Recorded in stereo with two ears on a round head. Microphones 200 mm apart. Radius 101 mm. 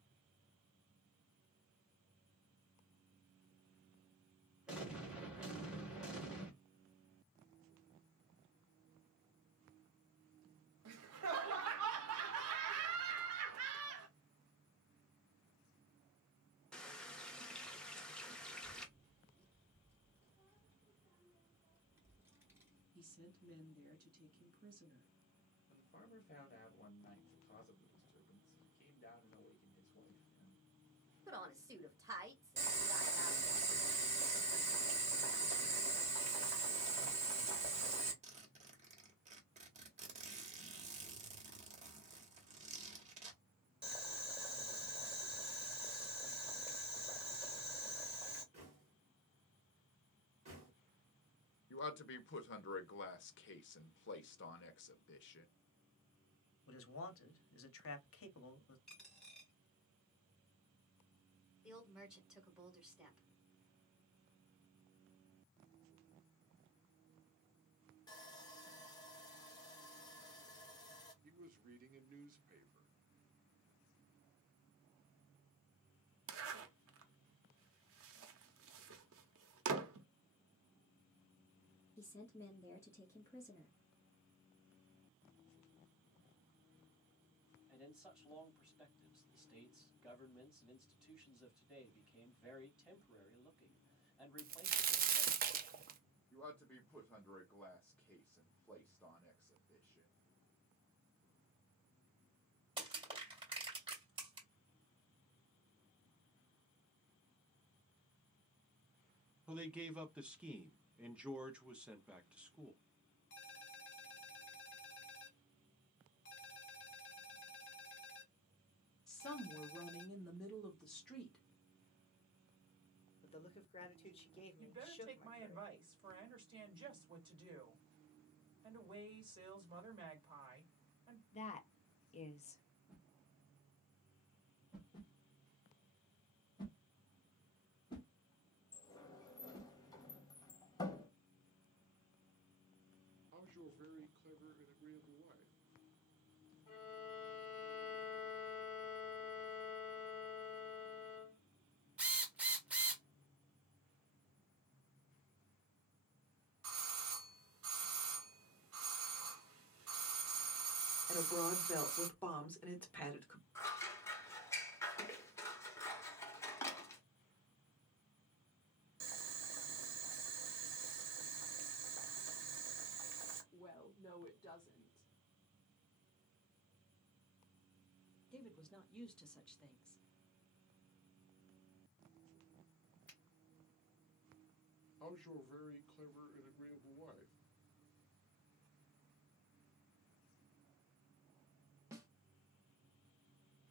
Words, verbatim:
He sent men there to take him prisoner. When the farmer found out one night the cause of the disturbance, he came down and awakened his wife and put on a suit of tights and got You ought to be put under a glass case and placed on exhibition. What is wanted is a trap capable of... The old merchant took a bolder step. He was reading a newspaper. He sent men there to take him prisoner. And in such long perspectives, the states, governments, and institutions of today became very temporary looking and replaceable. You ought to be put under a glass case and placed on exhibition. Well, they gave up the scheme, and George was sent back to school. Some were running in the middle of the street. But the look of gratitude she gave me. You'd better shook take my, my advice, for I understand just what to do. And away sails Mother Magpie. And that is... How's your very clever and agreeable wife? And a broad belt with bombs in its padded com- Well, no, it doesn't. David was not used to such things. How's your very clever and agreeable wife?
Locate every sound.
4.7 s an explosion: 5° right (ahead or behind), 1.7 m
10.8 s laughter: 70° right (ahead or behind), 0.7 m
16.7 s a running tap: 5° left (ahead or behind), 0.5 m
18.5 s a child speaking: 10° right (ahead or behind), 2 m
22.9 s a woman speaking: 40° right (ahead or behind), 2 m
25.7 s a man speaking: 35° left (ahead or behind), 1.1 m
31.3 s a woman speaking: 15° right (ahead or behind), 1.2 m
32.6 s boiling: 30° right (ahead or behind), 2.5 m
38.2 s a zipper: 30° right (ahead or behind), 1.2 m
43.8 s boiling: 5° right (ahead or behind), 2.5 m
48.5 s knocking: 30° right (ahead or behind), 1.7 m
51.7 s a man speaking: 50° left (ahead or behind), 0.7 m
56.7 s a man speaking: 65° left (ahead or behind), 1.0 m
58.9 s a dropped coin: centre (ahead or behind), 2 m
61.6 s a woman speaking: 5° right (ahead or behind), 1.9 m
68.1 s sawing: 20° left (ahead or behind), 1.0 m
71.2 s a man speaking: 35° right (ahead or behind), 0.7 m
76.3 s a zipper: 60° right (ahead or behind), 0.7 m
82.0 s a woman speaking: 10° left (ahead or behind), 2 m
87.7 s a man speaking: centre (ahead or behind), 2.5 m
94.4 s a crack: 40° right (ahead or behind), 0.6 m
96.3 s a man speaking: 5° left (ahead or behind), 1.0 m
102.8 s crushing: 25° right (ahead or behind), 2.5 m
109.5 s a man speaking: 5° right (ahead or behind), 0.6 m
113.3 s a ringtone: 55° left (ahead or behind), 1.1 m
119.1 s a woman speaking: 5° left (ahead or behind), 1.0 m
123.2 s a man speaking: 25° left (ahead or behind), 1.1 m
124.6 s a woman speaking: 20° right (ahead or behind), 2.5 m
131.3 s a woman speaking: 30° left (ahead or behind), 0.6 m
132.9 s a whoosh: 5° right (ahead or behind), 1.4 m
134.9 s a whoosh: 20° left (ahead or behind), 1.1 m
138.7 s a sliding door: 15° left (ahead or behind), 0.6 m
143.3 s a man speaking: 45° right (ahead or behind), 1.1 m
146.7 s a violin: 25° left (ahead or behind), 1.5 m
152.0 s a drill: 5° right (ahead or behind), 0.5 m
156.6 s a doorbell: 65° right (ahead or behind), 1.0 m
161.1 s a woman speaking: 10° left (ahead or behind), 1.4 m
163.6 s scissors: 10° left (ahead or behind), 1.0 m
169.0 s boiling: 50° right (ahead or behind), 0.8 m
173.5 s a woman speaking: 20° left (ahead or behind), 0.8 m
178.3 s a woman speaking: 5° left (ahead or behind), 0.9 m
183.1 s a finger snap: 10° left (ahead or behind), 2 m
185.0 s a man speaking: centre (ahead or behind), 1.8 m
191.9 s a snare drum: 15° right (ahead or behind), 0.8 m